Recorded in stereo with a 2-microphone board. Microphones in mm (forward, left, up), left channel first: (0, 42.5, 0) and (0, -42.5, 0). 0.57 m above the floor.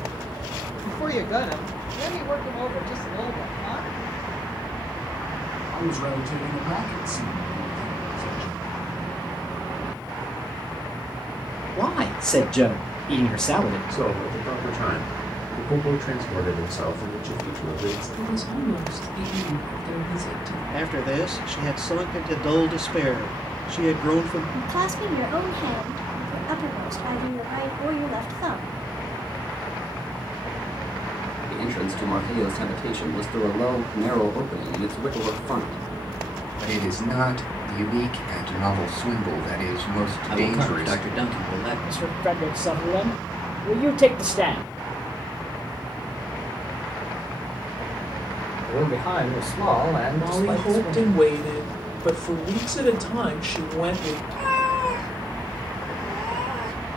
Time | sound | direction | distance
0.8 | a woman speaking | 40° left (ahead or behind) | 0.7 m
5.7 | a man speaking | 10° right (ahead or behind) | 4.5 m
11.8 | a man speaking | 10° left (ahead or behind) | 1.0 m
13.9 | a man speaking | centre (ahead or behind) | 4.5 m
18.2 | a woman speaking | centre (ahead or behind) | 4 m
20.7 | a man speaking | 5° right (ahead or behind) | 0.8 m
24.5 | a woman speaking | 45° right (ahead or behind) | 1.2 m
31.5 | a man speaking | 20° left (ahead or behind) | 3 m
36.6 | a man speaking | 15° left (ahead or behind) | 1.9 m
40.3 | a man speaking | 10° right (ahead or behind) | 1.3 m
41.9 | a man speaking | 15° right (ahead or behind) | 1.3 m
48.7 | a man speaking | centre (ahead or behind) | 2.5 m
50.1 | a woman speaking | 5° left (ahead or behind) | 1.8 m
54.3 | a cat meowing | centre (ahead or behind) | 3 m